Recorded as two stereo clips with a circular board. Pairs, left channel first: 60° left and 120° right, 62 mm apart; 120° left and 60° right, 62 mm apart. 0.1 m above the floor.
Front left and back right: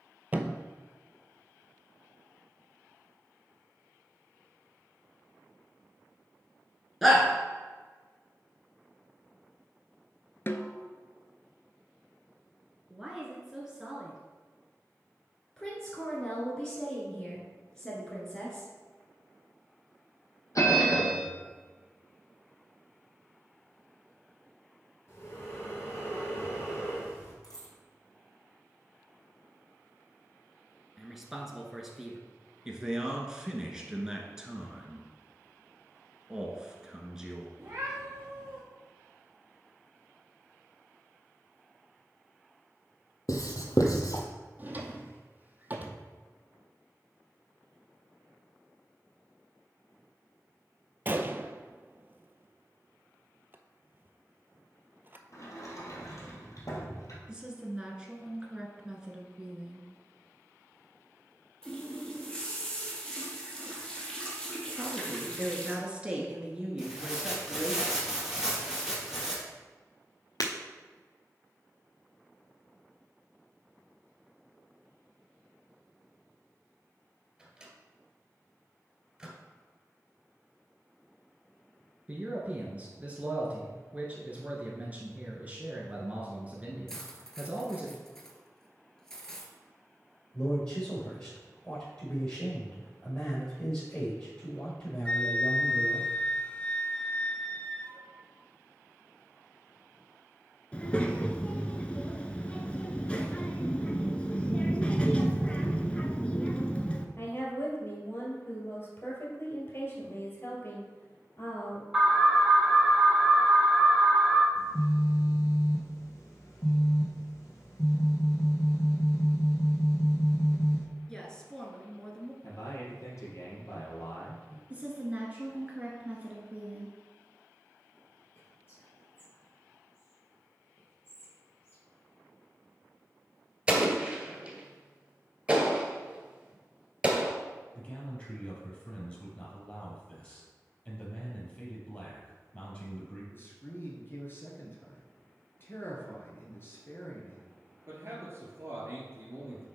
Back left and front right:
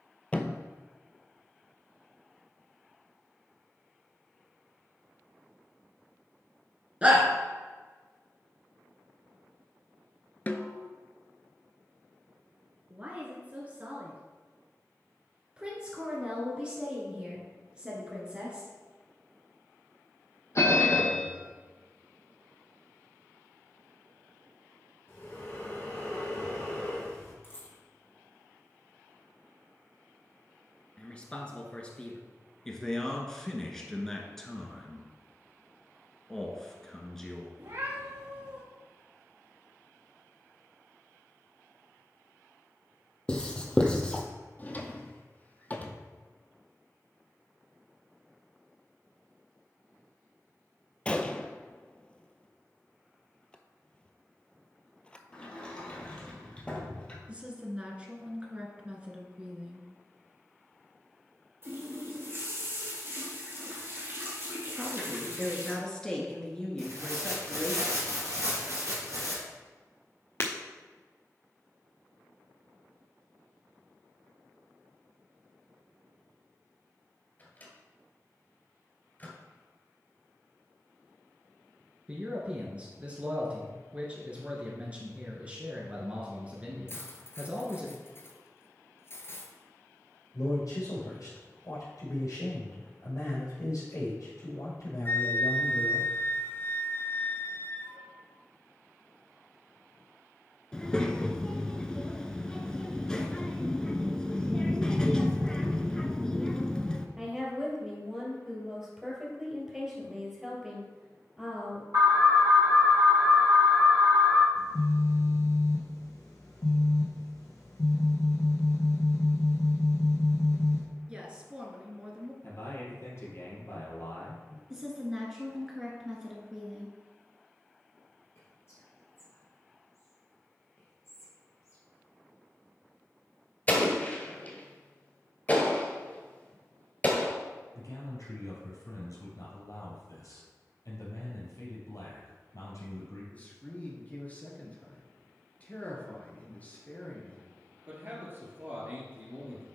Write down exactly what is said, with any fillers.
Why is it so solid? Prince Coronel will be staying here, said the princess. I'm responsible for his fever. If they aren't finished in that time, off comes your... This is the natural and correct method of breathing. Probably there is not a state in the Union where such relations. For Europeans, this loyalty, which it is worthy of mention here, is shared by the Muslims of India, has always... Lord Chislehurst ought to be ashamed, a man of his age, to want to marry a young girl. I have with me one who most perfectly and patiently is helping. Oh. Yes, formerly more than one. Have I anything to gain by a lie? This is the natural and correct method of breathing. The gallantry of her friends would not allow this. And the man in faded black, mounting the breeze. Scream came a second time, terrifying and despairing. But habits of thought ain't the only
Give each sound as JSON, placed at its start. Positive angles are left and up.
{"t": 0.3, "sound": "a thud", "azimuth_deg": 180, "distance_m": 0.6}
{"t": 7.0, "sound": "a shout", "azimuth_deg": -35, "distance_m": 1.4}
{"t": 10.5, "sound": "a snare drum", "azimuth_deg": 75, "distance_m": 0.5}
{"t": 12.9, "sound": "a woman speaking", "azimuth_deg": -45, "distance_m": 1.2}
{"t": 15.6, "sound": "a woman speaking", "azimuth_deg": -10, "distance_m": 1.6}
{"t": 20.6, "sound": "a bell", "azimuth_deg": 85, "distance_m": 3.0}
{"t": 25.1, "sound": "breathing", "azimuth_deg": 85, "distance_m": 2.5}
{"t": 27.4, "sound": "a dropped coin", "azimuth_deg": 65, "distance_m": 2.0}
{"t": 31.0, "sound": "a man speaking", "azimuth_deg": 155, "distance_m": 1.2}
{"t": 32.6, "sound": "a man speaking", "azimuth_deg": 180, "distance_m": 1.2}
{"t": 37.6, "sound": "a cat meowing", "azimuth_deg": -80, "distance_m": 3.0}
{"t": 43.3, "sound": "writing", "azimuth_deg": 45, "distance_m": 1.2}
{"t": 44.6, "sound": "a drawer", "azimuth_deg": 180, "distance_m": 0.9}
{"t": 51.0, "sound": "a gunshot", "azimuth_deg": -175, "distance_m": 0.5}
{"t": 55.3, "sound": "a sliding door", "azimuth_deg": 50, "distance_m": 2.5}
{"t": 57.3, "sound": "a woman speaking", "azimuth_deg": -75, "distance_m": 1.3}
{"t": 61.6, "sound": "a running tap", "azimuth_deg": -20, "distance_m": 2.0}
{"t": 64.8, "sound": "a woman speaking", "azimuth_deg": -175, "distance_m": 1.3}
{"t": 66.8, "sound": "tearing paper", "azimuth_deg": -40, "distance_m": 2.5}
{"t": 70.4, "sound": "breaking glass", "azimuth_deg": 70, "distance_m": 1.3}
{"t": 77.4, "sound": "a microwave", "azimuth_deg": 165, "distance_m": 1.8}
{"t": 82.1, "sound": "a man speaking", "azimuth_deg": -100, "distance_m": 1.2}
{"t": 86.9, "sound": "cutlery clinking", "azimuth_deg": 140, "distance_m": 1.1}
{"t": 90.3, "sound": "a man speaking", "azimuth_deg": 120, "distance_m": 3.0}
{"t": 95.0, "sound": "a flute", "azimuth_deg": 120, "distance_m": 0.6}
{"t": 100.7, "sound": "a child speaking", "azimuth_deg": 65, "distance_m": 0.8}
{"t": 107.2, "sound": "a woman speaking", "azimuth_deg": 20, "distance_m": 2.5}
{"t": 111.9, "sound": "an alarm", "azimuth_deg": -40, "distance_m": 1.7}
{"t": 114.5, "sound": "a phone buzzing", "azimuth_deg": 95, "distance_m": 1.5}
{"t": 121.1, "sound": "a woman speaking", "azimuth_deg": -5, "distance_m": 1.2}
{"t": 122.4, "sound": "a man speaking", "azimuth_deg": 80, "distance_m": 2.5}
{"t": 124.7, "sound": "a woman speaking", "azimuth_deg": -130, "distance_m": 1.4}
{"t": 128.3, "sound": "whispering", "azimuth_deg": 100, "distance_m": 1.8}
{"t": 133.7, "sound": "an explosion", "azimuth_deg": 175, "distance_m": 1.6}
{"t": 137.7, "sound": "a man speaking", "azimuth_deg": 125, "distance_m": 3.0}
{"t": 143.3, "sound": "a man speaking", "azimuth_deg": 70, "distance_m": 2.0}
{"t": 147.9, "sound": "a man speaking", "azimuth_deg": -105, "distance_m": 1.9}